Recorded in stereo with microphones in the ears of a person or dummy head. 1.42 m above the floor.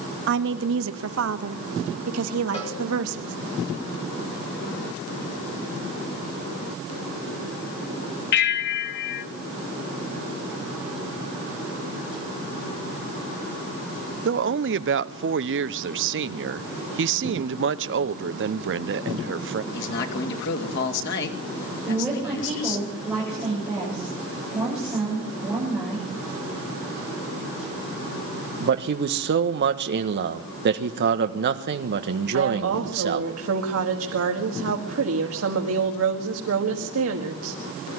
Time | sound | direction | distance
0.3 | a woman speaking | 55° right (ahead or behind) | 1.0 m
2.5 | a cowbell | 35° left (ahead or behind) | 3.5 m
8.3 | a bell | 60° left (ahead or behind) | 0.7 m
14.2 | a woman speaking | 50° right (ahead or behind) | 0.7 m
19.7 | a man speaking | 55° left (ahead or behind) | 2.5 m
21.9 | a woman speaking | centre (ahead or behind) | 8 m
28.6 | a man speaking | 50° right (ahead or behind) | 1.2 m
32.3 | a woman speaking | 70° right (ahead or behind) | 1.9 m